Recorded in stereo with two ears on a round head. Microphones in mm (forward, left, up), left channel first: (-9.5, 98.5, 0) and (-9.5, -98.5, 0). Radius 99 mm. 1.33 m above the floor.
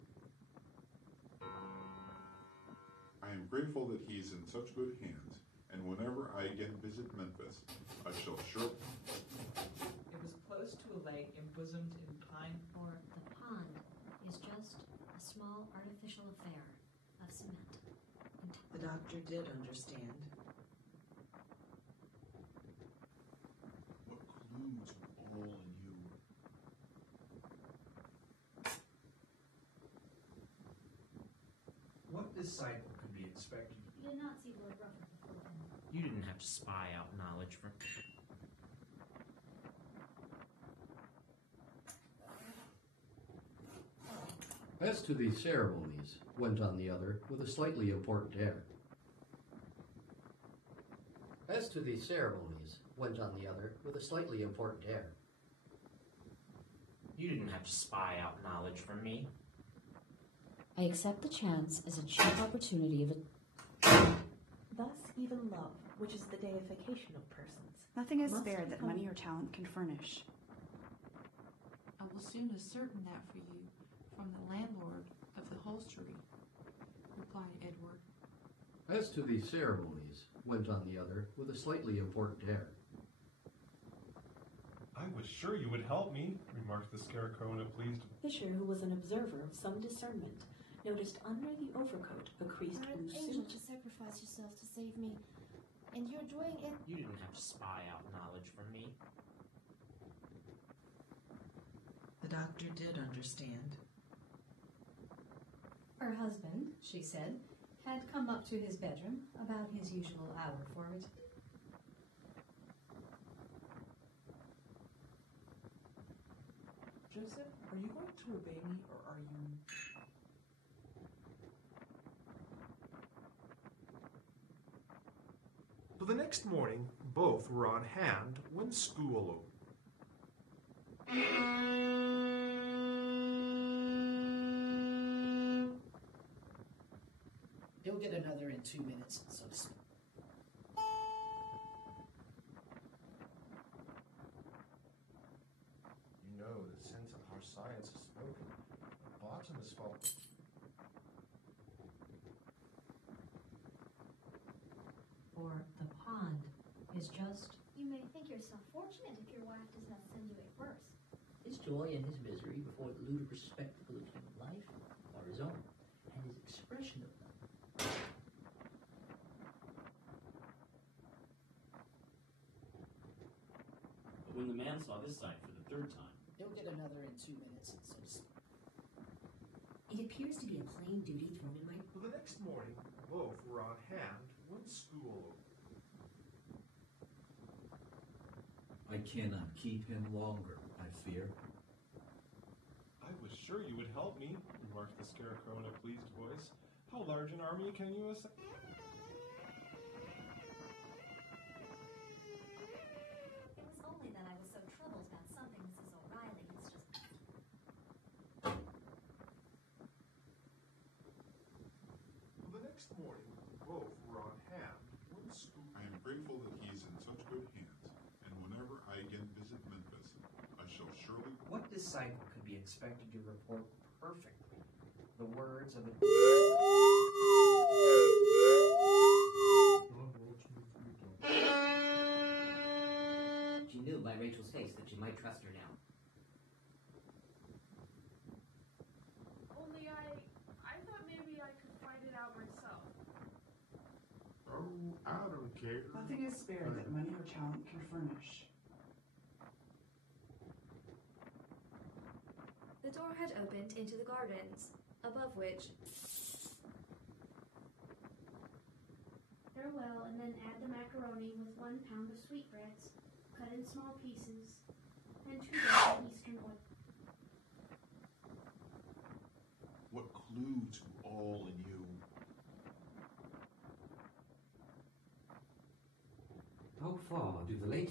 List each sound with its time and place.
1.4 s a piano: 40° left (ahead or behind), 1.4 m
3.2 s a man speaking: 10° left (ahead or behind), 0.9 m
7.7 s sawing: 5° right (ahead or behind), 1.3 m
10.1 s a woman speaking: 10° left (ahead or behind), 3 m
12.7 s a woman speaking: 60° left (ahead or behind), 1.3 m
18.7 s a woman speaking: 10° left (ahead or behind), 3 m
24.1 s a man speaking: 75° left (ahead or behind), 1.5 m
28.6 s a drawer: 40° right (ahead or behind), 0.9 m
32.1 s a man speaking: 15° left (ahead or behind), 2 m
34.0 s a woman speaking: centre (ahead or behind), 4 m
35.9 s a man speaking: 50° left (ahead or behind), 0.5 m
37.8 s a rattle: 10° left (ahead or behind), 3 m
41.9 s a zipper: 10° right (ahead or behind), 1.0 m
44.8 s a man speaking: 35° left (ahead or behind), 0.7 m
51.5 s a man speaking: 25° right (ahead or behind), 1.1 m
57.2 s a man speaking: 10° right (ahead or behind), 1.9 m
60.8 s a woman speaking: 20° left (ahead or behind), 0.6 m
62.2 s a door slam: 15° right (ahead or behind), 1.3 m
64.7 s a woman speaking: 10° right (ahead or behind), 0.9 m
68.0 s a woman speaking: 5° right (ahead or behind), 0.5 m
72.0 s a woman speaking: 85° left, 0.9 m
78.9 s a man speaking: 65° left (ahead or behind), 0.7 m
85.0 s a man speaking: 5° left (ahead or behind), 1.2 m
88.2 s a woman speaking: 25° left (ahead or behind), 1.0 m
92.7 s a woman speaking: 25° right (ahead or behind), 0.9 m
96.9 s a man speaking: 20° right (ahead or behind), 0.7 m
102.2 s a woman speaking: 50° left (ahead or behind), 0.8 m
106.0 s a woman speaking: 15° right (ahead or behind), 1.9 m
111.2 s a cowbell: 15° right (ahead or behind), 3 m
117.1 s a woman speaking: 15° left (ahead or behind), 1.0 m
119.7 s a rattle: 5° right (ahead or behind), 3 m
126.0 s a man speaking: 55° right (ahead or behind), 0.5 m
131.1 s a violin: 10° right (ahead or behind), 4 m
137.8 s a man speaking: 35° right (ahead or behind), 1.3 m
140.8 s a guitar: 5° left (ahead or behind), 2.5 m
146.2 s a man speaking: 5° right (ahead or behind), 1.3 m
150.0 s keys jangling: centre (ahead or behind), 0.7 m
155.3 s a woman speaking: centre (ahead or behind), 4 m
157.8 s a woman speaking: 5° right (ahead or behind), 3.5 m
161.4 s a man speaking: centre (ahead or behind), 4 m
167.8 s a gunshot: 5° right (ahead or behind), 0.5 m
174.3 s a man speaking: 25° right (ahead or behind), 3.5 m
176.4 s a man speaking: 20° left (ahead or behind), 0.8 m
179.9 s a woman speaking: 50° left (ahead or behind), 1.6 m
181.9 s a man speaking: 35° right (ahead or behind), 0.9 m
188.9 s a man speaking: 20° right (ahead or behind), 3.5 m
193.0 s a man speaking: 25° left (ahead or behind), 1.0 m
198.4 s a squeak: 40° left (ahead or behind), 0.8 m
203.6 s a woman speaking: 10° right (ahead or behind), 3 m
206.9 s a splash: 5° right (ahead or behind), 3.5 m
208.4 s knocking: 20° left (ahead or behind), 0.9 m
212.4 s a man speaking: centre (ahead or behind), 2.5 m
215.8 s a man speaking: 80° left, 1.1 m
221.5 s a man speaking: 15° right (ahead or behind), 2.5 m
226.0 s an alarm: centre (ahead or behind), 0.8 m
229.9 s a man speaking: 5° left (ahead or behind), 4 m
231.2 s a violin: 10° right (ahead or behind), 2.5 m
233.7 s a man speaking: 45° left (ahead or behind), 0.9 m
239.5 s a woman speaking: 20° right (ahead or behind), 2 m
244.5 s a man speaking: 90° left, 1.4 m
245.9 s a woman speaking: centre (ahead or behind), 2 m
252.8 s a woman speaking: 50° right (ahead or behind), 0.7 m
255.8 s a rattle: centre (ahead or behind), 4 m
259.6 s a woman speaking: 15° right (ahead or behind), 2.0 m
265.5 s a whoosh: 5° left (ahead or behind), 1.5 m
269.9 s a man speaking: 5° left (ahead or behind), 1.4 m
276.8 s a man speaking: 5° right (ahead or behind), 1.2 m